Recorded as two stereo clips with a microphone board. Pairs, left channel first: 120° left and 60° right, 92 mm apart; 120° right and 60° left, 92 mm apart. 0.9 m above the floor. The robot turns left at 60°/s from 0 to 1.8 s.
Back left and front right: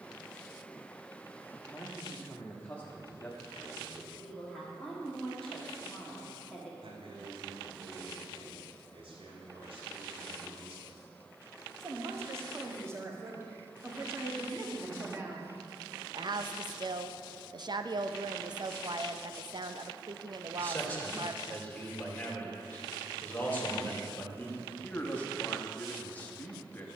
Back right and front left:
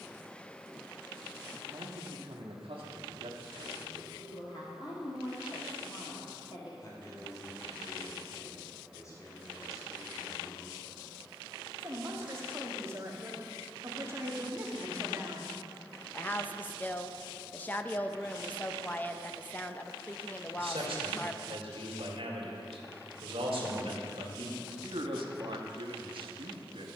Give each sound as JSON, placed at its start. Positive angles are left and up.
{"t": 1.6, "sound": "a man speaking", "azimuth_deg": 55, "distance_m": 1.6}
{"t": 4.1, "sound": "a woman speaking", "azimuth_deg": -155, "distance_m": 1.5}
{"t": 6.8, "sound": "a man speaking", "azimuth_deg": -65, "distance_m": 3.0}
{"t": 11.8, "sound": "a man speaking", "azimuth_deg": 0, "distance_m": 1.8}
{"t": 16.1, "sound": "a woman speaking", "azimuth_deg": -55, "distance_m": 0.6}
{"t": 20.6, "sound": "a man speaking", "azimuth_deg": 50, "distance_m": 2.0}
{"t": 24.8, "sound": "a man speaking", "azimuth_deg": 50, "distance_m": 1.5}